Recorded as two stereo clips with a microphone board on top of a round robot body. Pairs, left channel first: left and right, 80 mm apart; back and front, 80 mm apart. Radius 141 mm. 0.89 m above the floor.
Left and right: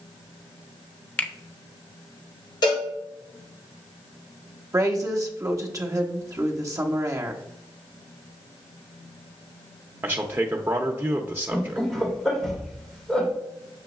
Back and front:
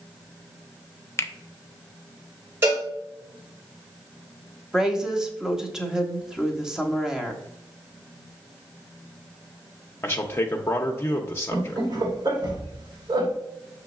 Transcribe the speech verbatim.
Phrases floated to him through the summer air. I shall take a broader view of the subject.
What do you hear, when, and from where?
1.2 s a finger snap: 150° left, 0.7 m
2.6 s a cowbell: 60° left, 1.0 m
4.7 s a woman speaking: 80° right, 1.0 m
10.0 s a man speaking: 140° right, 0.6 m
11.5 s laughter: 5° left, 1.6 m